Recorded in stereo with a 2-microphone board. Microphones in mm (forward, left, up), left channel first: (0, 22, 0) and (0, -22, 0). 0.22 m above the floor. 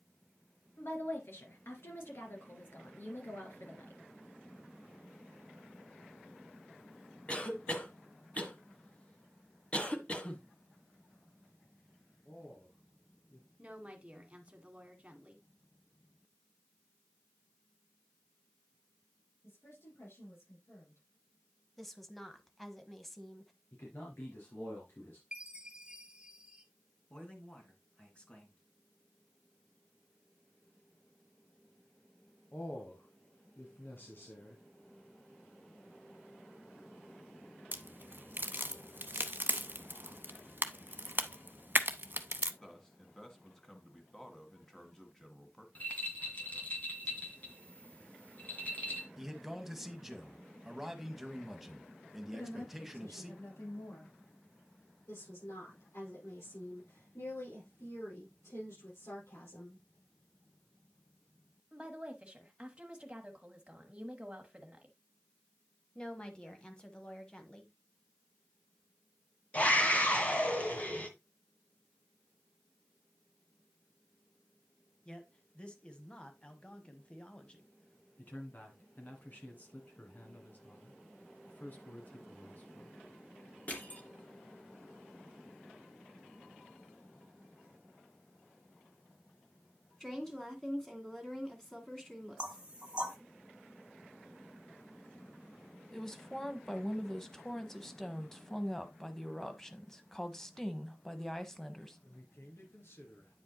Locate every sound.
0.8 s a woman speaking: 65° left (ahead or behind), 3 m
7.3 s a cough: 30° left (ahead or behind), 1.4 m
12.2 s a man speaking: 55° left (ahead or behind), 3 m
13.6 s a woman speaking: 25° right (ahead or behind), 1.7 m
19.4 s a woman speaking: 75° left (ahead or behind), 6 m
21.8 s a woman speaking: 5° left (ahead or behind), 1.1 m
23.7 s a man speaking: 70° left (ahead or behind), 3 m
25.3 s a chime: 20° right (ahead or behind), 1.8 m
27.1 s a man speaking: 30° left (ahead or behind), 2.5 m
32.5 s a man speaking: 55° left (ahead or behind), 1.7 m
37.7 s a crack: 50° right (ahead or behind), 0.7 m
42.6 s a man speaking: 10° left (ahead or behind), 1.8 m
45.8 s a rattle: 40° left (ahead or behind), 2 m
49.2 s a man speaking: 5° right (ahead or behind), 1.2 m
52.3 s a woman speaking: 80° left, 5.5 m
55.1 s a woman speaking: 80° left, 6.5 m
61.7 s a woman speaking: 25° right (ahead or behind), 1.0 m
66.0 s a woman speaking: 20° left (ahead or behind), 1.4 m
69.5 s a scream: 40° left (ahead or behind), 1.9 m
75.0 s a man speaking: 25° left (ahead or behind), 1.1 m
78.2 s a man speaking: 45° left (ahead or behind), 2 m
83.7 s crushing: 35° left (ahead or behind), 2.5 m
90.0 s a woman speaking: 5° left (ahead or behind), 2.5 m
92.4 s knocking: 20° right (ahead or behind), 1.8 m
95.9 s a woman speaking: 10° left (ahead or behind), 1.0 m
102.0 s a man speaking: 75° left (ahead or behind), 3 m